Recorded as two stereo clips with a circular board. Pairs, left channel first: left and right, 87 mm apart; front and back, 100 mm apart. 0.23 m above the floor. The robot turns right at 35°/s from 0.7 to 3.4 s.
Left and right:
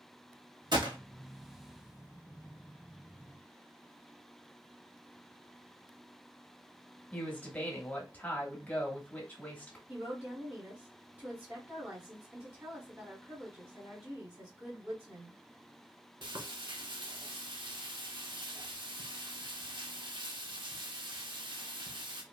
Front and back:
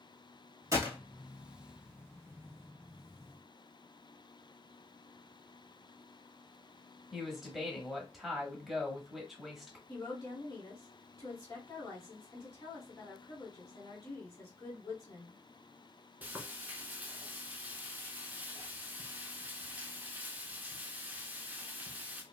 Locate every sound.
0.7 s a gunshot: 125° right, 1.1 m; by 1.0 s 115° right, 1.1 m
7.1 s a man speaking: 95° left, 1.0 m
9.9 s a woman speaking: 35° right, 1.3 m
16.2 s frying: 110° right, 0.7 m